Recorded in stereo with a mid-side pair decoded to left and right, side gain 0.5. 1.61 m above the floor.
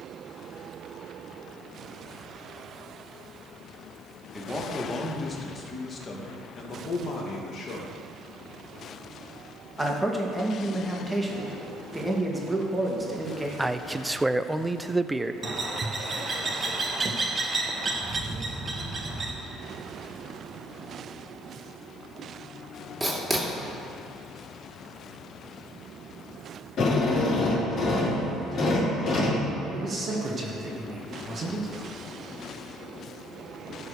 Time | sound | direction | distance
4.3 | a man speaking | 10° left | 2.5 m
9.8 | a man speaking | 10° right | 2 m
13.6 | a man speaking | 10° right | 0.5 m
15.4 | a bird | 35° right | 1.6 m
23.0 | writing | 10° right | 3 m
26.8 | a drill | 55° left | 4.5 m
29.7 | a man speaking | 40° right | 1.8 m